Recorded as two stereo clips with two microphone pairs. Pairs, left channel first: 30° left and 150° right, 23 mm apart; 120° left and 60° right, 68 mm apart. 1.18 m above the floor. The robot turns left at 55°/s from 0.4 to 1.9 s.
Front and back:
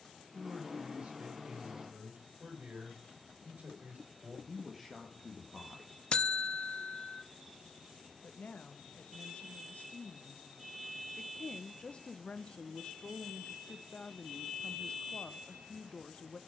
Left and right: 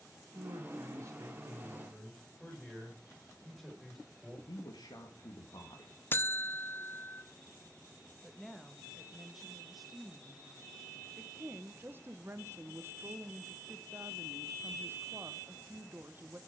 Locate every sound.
0.3 s a man speaking: 70° right, 6 m; by 4.4 s 155° right, 6 m
4.5 s a man speaking: 120° left, 1.9 m
6.1 s a buzzer: 65° left, 0.7 m
8.2 s a woman speaking: 30° left, 1.4 m
11.2 s a woman speaking: 5° right, 1.1 m